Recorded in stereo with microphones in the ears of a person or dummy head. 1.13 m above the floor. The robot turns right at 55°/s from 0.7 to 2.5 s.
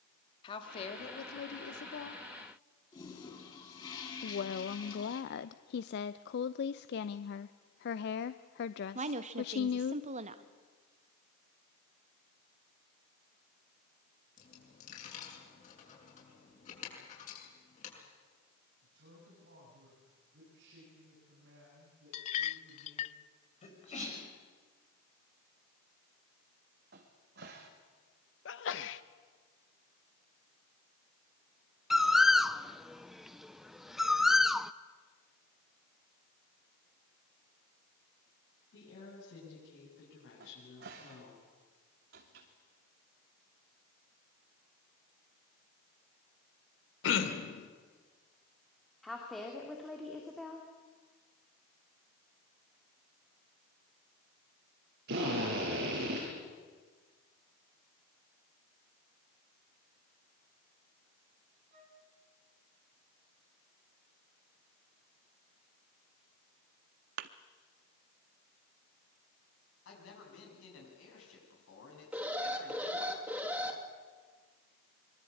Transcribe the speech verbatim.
How fared it with Lady Isabel? Well, I'm glad, he said, coldly scanning her, her hair, her dress, My notion of which he things is knew simple enough. He turned upon her, lips shaking with command, yet soothed again. The arrows indicate the direction of flow. How fared it with Lady Isabel? I've never been in an airship before, and it's different than...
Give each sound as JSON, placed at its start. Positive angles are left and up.
{"t": 0.4, "sound": "a woman speaking", "azimuth_deg": 35, "distance_m": 2.5}
{"t": 2.9, "sound": "a toilet flushing", "side_deg": 30, "distance_m": 5.0}
{"t": 4.2, "sound": "a woman speaking", "side_deg": 60, "distance_m": 0.7}
{"t": 8.9, "sound": "a woman speaking", "side_deg": -40, "distance_m": 1.4}
{"t": 14.4, "sound": "a dropped coin", "side_deg": 50, "distance_m": 7.5}
{"t": 18.8, "sound": "a man speaking", "side_deg": -65, "distance_m": 8.0}
{"t": 22.1, "sound": "a clink", "side_deg": 40, "distance_m": 0.6}
{"t": 23.6, "sound": "a sneeze", "side_deg": 40, "distance_m": 6.5}
{"t": 26.9, "sound": "a cupboard door", "side_deg": -55, "distance_m": 2.5}
{"t": 28.4, "sound": "a sneeze", "side_deg": 65, "distance_m": 1.3}
{"t": 31.9, "sound": "a bird", "side_deg": 0, "distance_m": 0.6}
{"t": 38.7, "sound": "a woman speaking", "side_deg": 80, "distance_m": 8.0}
{"t": 40.4, "sound": "a cupboard door", "side_deg": -60, "distance_m": 2.5}
{"t": 47.0, "sound": "throat clearing", "side_deg": 80, "distance_m": 2.5}
{"t": 49.0, "sound": "a woman speaking", "side_deg": 0, "distance_m": 2.5}
{"t": 55.1, "sound": "a drill", "side_deg": -60, "distance_m": 8.0}
{"t": 61.7, "sound": "a flute", "side_deg": -40, "distance_m": 3.0}
{"t": 67.2, "sound": "a thud", "side_deg": -50, "distance_m": 0.7}
{"t": 69.8, "sound": "a man speaking", "side_deg": 85, "distance_m": 7.5}
{"t": 72.1, "sound": "an alarm", "side_deg": -5, "distance_m": 3.0}